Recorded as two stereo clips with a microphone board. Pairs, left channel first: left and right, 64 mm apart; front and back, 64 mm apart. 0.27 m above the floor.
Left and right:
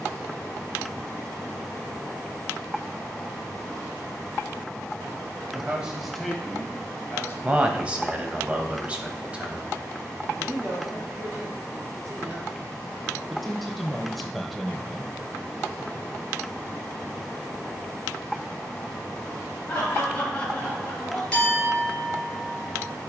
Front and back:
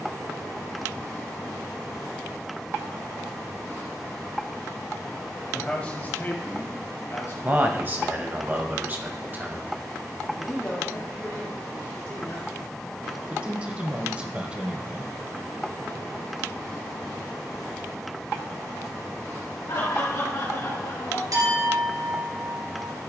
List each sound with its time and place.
5.5 s a man speaking: 70° right, 1.1 m; by 7.3 s 35° left, 2 m
7.4 s a man speaking: 150° right, 1.1 m
10.4 s a man speaking: 40° right, 1.5 m
13.3 s a man speaking: 175° left, 0.9 m
19.7 s laughter: 25° left, 2.5 m
21.3 s a clink: 165° left, 4 m